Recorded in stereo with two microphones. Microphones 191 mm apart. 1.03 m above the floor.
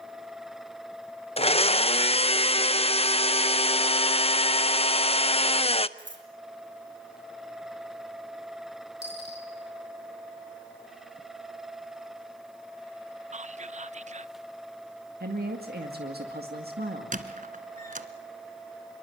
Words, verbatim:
Henriette's answer was a puzzling smile.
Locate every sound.
1.4 s a blender: 30° left (ahead or behind), 0.6 m
6.0 s scissors: 75° right (ahead or behind), 3 m
9.0 s a dropped coin: 60° right (ahead or behind), 6.5 m
13.3 s whispering: 40° right (ahead or behind), 0.5 m
15.2 s a woman speaking: 55° right (ahead or behind), 2 m
17.1 s a squeak: 45° right (ahead or behind), 1.4 m